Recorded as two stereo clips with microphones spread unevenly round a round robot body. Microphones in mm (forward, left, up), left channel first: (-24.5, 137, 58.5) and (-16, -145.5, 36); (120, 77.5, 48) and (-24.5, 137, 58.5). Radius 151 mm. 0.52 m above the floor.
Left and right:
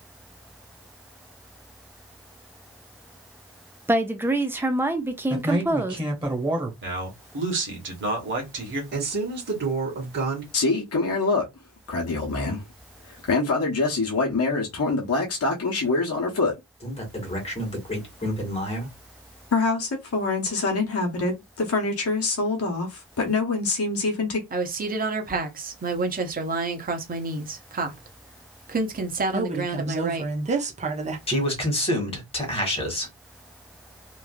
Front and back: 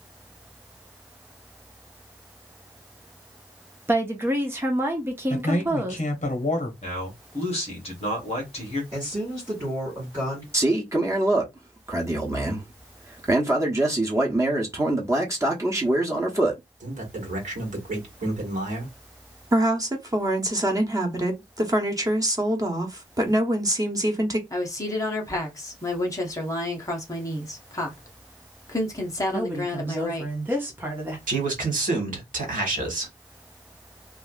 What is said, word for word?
By degrees, her mind became At composed. Night, we camp at a water. Now, Lucy did not like to hear. As soon as the door of God... See, come here and look, cried the old man. Grandfather Jesse's white mare has torn the black stocking she wears on her foot. Isn't that the direction of the great Grimpenmeyer? Her house at Florence is uninhabited. The furniture is sold off, but no one seems even to... I was seated on her packs, my Winchester lying across my knees, cocked. Coonskin sat Nobody on the ground at my right. In this part of the... She was consumed to ashes.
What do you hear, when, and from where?
3.9 s a woman speaking: 145° right, 0.7 m
5.3 s a man speaking: 25° right, 1.0 m
6.8 s a man speaking: 55° right, 1.4 m
8.9 s a woman speaking: 130° right, 1.8 m
10.5 s a man speaking: 90° left, 1.0 m
16.8 s a man speaking: 155° left, 1.6 m
19.5 s a woman speaking: 95° left, 1.1 m
24.5 s a woman speaking: 70° right, 0.9 m
29.3 s a woman speaking: 130° right, 0.8 m
31.3 s a man speaking: 160° left, 1.7 m